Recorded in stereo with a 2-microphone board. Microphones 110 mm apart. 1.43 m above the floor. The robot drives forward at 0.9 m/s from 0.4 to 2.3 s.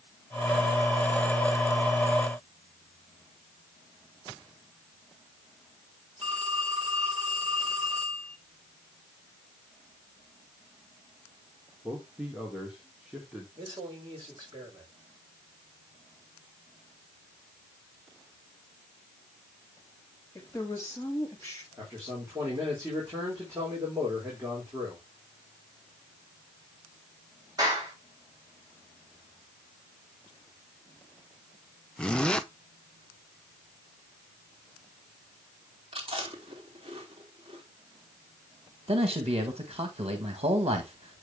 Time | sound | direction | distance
6.2 | a phone ringing | 35° right (ahead or behind) | 6.5 m
11.8 | a man speaking | 10° right (ahead or behind) | 2.5 m
13.6 | a man speaking | 40° right (ahead or behind) | 7 m
20.4 | a woman speaking | 25° left (ahead or behind) | 3 m
21.8 | a man speaking | 30° right (ahead or behind) | 4.5 m
27.6 | a clap | 35° right (ahead or behind) | 5.5 m
32.0 | a zipper | 10° left (ahead or behind) | 0.6 m
35.9 | chewing | 55° right (ahead or behind) | 2.5 m
38.9 | a man speaking | 65° right (ahead or behind) | 1.3 m